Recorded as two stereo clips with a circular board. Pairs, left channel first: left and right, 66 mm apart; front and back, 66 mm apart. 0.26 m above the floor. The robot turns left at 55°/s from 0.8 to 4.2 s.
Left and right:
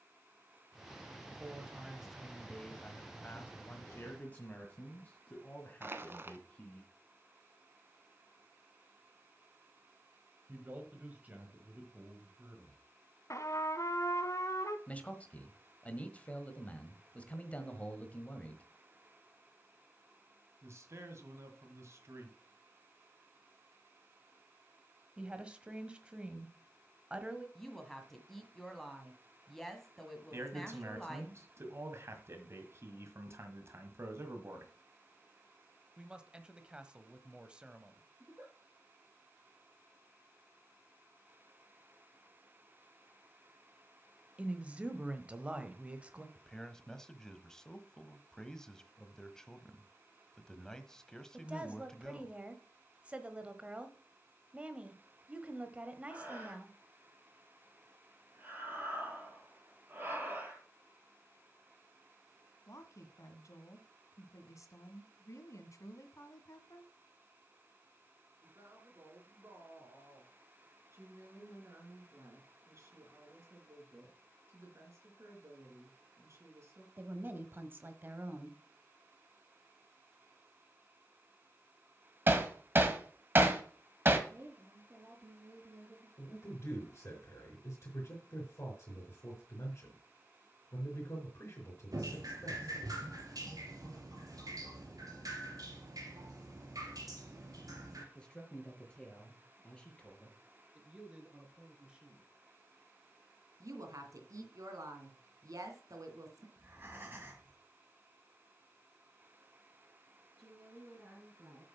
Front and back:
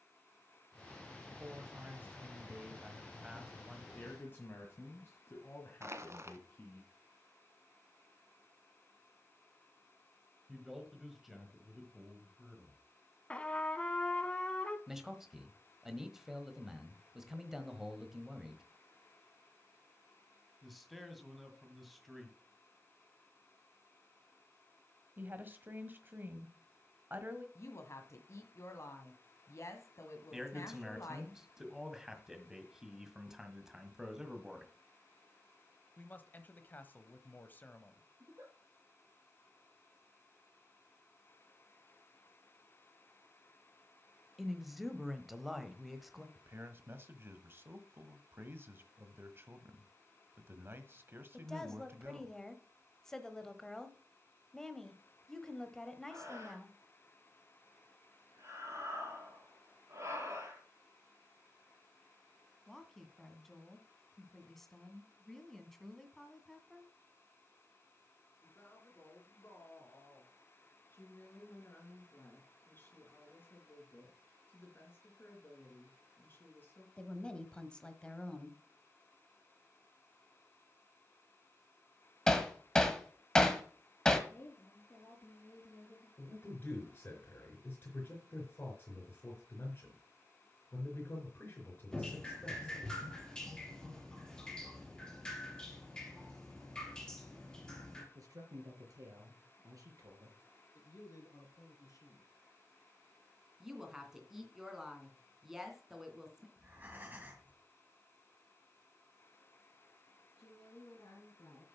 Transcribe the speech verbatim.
Four times ten days I have passed one fair good Samaritans to all the happy, gave he. He belted his jacket with a gold girdle. Meshkovsky, a neat, frail little man, was coming down the hall looking worried. The stairs went up from the street. He had a strange dream. Utterly, you will have to eat your life. Yes, so it will Fair good Samaritans, to all the half-dead bait he from time to time throws overboard. We must enter the castle with more ceremony. In exuberant delight, we exclaimed. Parents' messages were so full of praises of their children that the knights scarcely knew where to go. It does look pretty there, said the little girl. Mammy, you can look at it nicely now. Walkie, cried Joel, completely stunned. Really and truly, Polly Pepper? She found the golden ball. She really went on in life, as she always had lived it, to the best of her ability, and she was so... There were many punts like their own. What they do, said Perry, is to project their thoughts into the fourth dimension. When they become appreciable to the sixth sense. It struck me that the tale, as she told it, it yielded on a playing machine. You will have to eat your life. Yes, though it will... She really went on in life,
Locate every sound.
1.4 s a man speaking: 145° right, 1.0 m; by 3.9 s 80° left, 1.0 m
4.0 s a man speaking: 50° left, 1.4 m; by 6.8 s 35° left, 1.4 m
5.8 s crushing: 140° right, 0.8 m
10.5 s a man speaking: 95° right, 1.5 m
13.3 s a trumpet: 70° left, 0.8 m
14.9 s a man speaking: 105° left, 1.3 m
20.6 s a man speaking: 90° right, 1.9 m
25.2 s a woman speaking: 150° right, 1.3 m
27.6 s a woman speaking: 5° left, 1.5 m
30.3 s a man speaking: 100° right, 1.6 m
36.0 s a man speaking: 25° right, 1.1 m
38.2 s a giggle: 135° right, 3 m
44.4 s a woman speaking: 95° right, 1.1 m
46.4 s a man speaking: 165° left, 1.2 m
51.3 s a woman speaking: 65° right, 1.1 m
56.1 s breathing: 150° right, 4.5 m
62.7 s a woman speaking: 85° left, 1.6 m
68.4 s a man speaking: 60° right, 4 m
70.9 s a woman speaking: 50° right, 3.5 m
77.0 s a woman speaking: 65° right, 1.1 m
82.3 s hammering: 70° right, 1.4 m
84.3 s a woman speaking: 40° right, 4.5 m
86.2 s a man speaking: 50° left, 4 m
91.9 s dripping: 75° right, 3 m
98.2 s a man speaking: 165° left, 3.5 m
100.8 s a man speaking: 20° right, 3.5 m
103.6 s a woman speaking: 100° right, 2.5 m
106.6 s breathing: 130° right, 2 m
110.4 s a woman speaking: 30° right, 2.5 m